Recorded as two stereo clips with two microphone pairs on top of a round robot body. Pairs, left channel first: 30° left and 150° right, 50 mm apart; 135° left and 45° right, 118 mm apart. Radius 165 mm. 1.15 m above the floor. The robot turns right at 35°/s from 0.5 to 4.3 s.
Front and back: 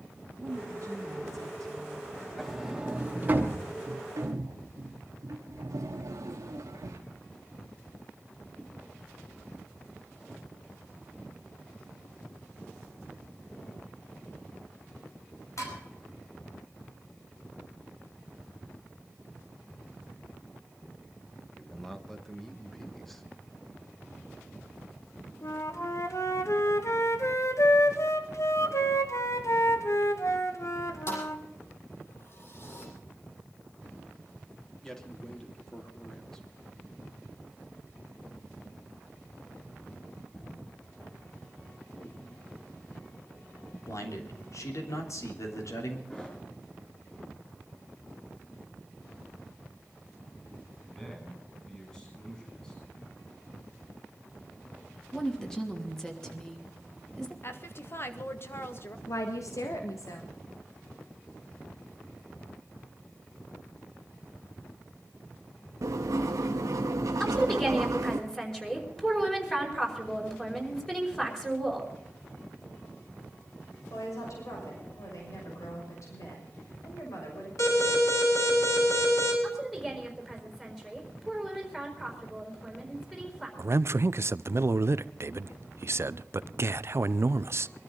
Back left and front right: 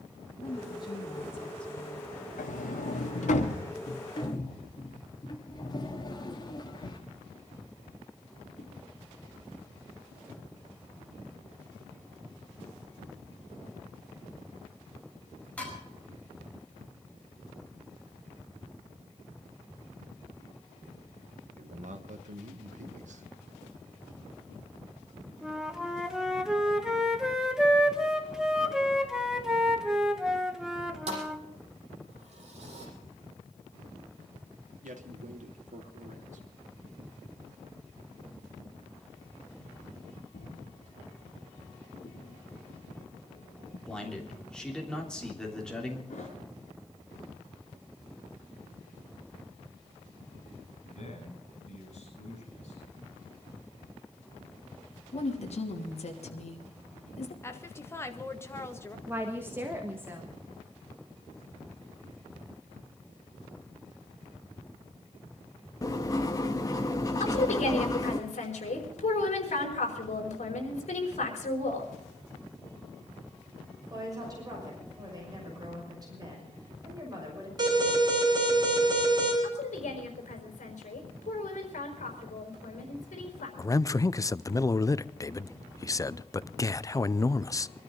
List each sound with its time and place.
0.4 s a woman speaking: 175° left, 3 m; by 2.1 s 125° right, 3 m
2.4 s a sliding door: 125° left, 1.0 m; by 7.0 s 170° right, 1.0 m
8.6 s a whoosh: 100° left, 9 m
15.6 s dishes clattering: 55° left, 5 m
21.6 s a man speaking: 55° right, 1.5 m
25.4 s a flute: 40° left, 1.8 m
31.1 s a thud: 10° right, 6.5 m
34.8 s a man speaking: 50° right, 3 m
40.3 s footsteps: 100° left, 8 m; by 43.8 s 85° left, 9.5 m
43.9 s a man speaking: 50° left, 3 m
46.1 s a thud: 105° left, 5.5 m
50.8 s a man speaking: 105° left, 9 m
55.1 s a woman speaking: 110° left, 3 m
57.4 s a woman speaking: 65° left, 1.9 m
59.1 s a woman speaking: 30° left, 1.7 m
65.8 s writing: 160° right, 0.7 m
67.2 s a woman speaking: 110° left, 5 m
73.9 s a woman speaking: 15° left, 6 m
77.6 s an alarm: 10° left, 7.5 m
79.4 s a woman speaking: 115° left, 4.5 m
83.6 s a man speaking: 175° right, 0.7 m